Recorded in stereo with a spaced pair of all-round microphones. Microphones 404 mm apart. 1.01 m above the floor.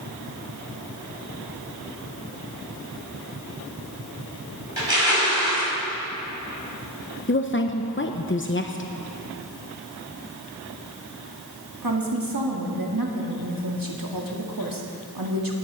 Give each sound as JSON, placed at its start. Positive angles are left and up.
{"t": 4.8, "sound": "crushing", "side_deg": 85, "distance_m": 5.5}
{"t": 7.3, "sound": "a woman speaking", "side_deg": 30, "distance_m": 0.6}
{"t": 11.8, "sound": "a woman speaking", "side_deg": -60, "distance_m": 1.9}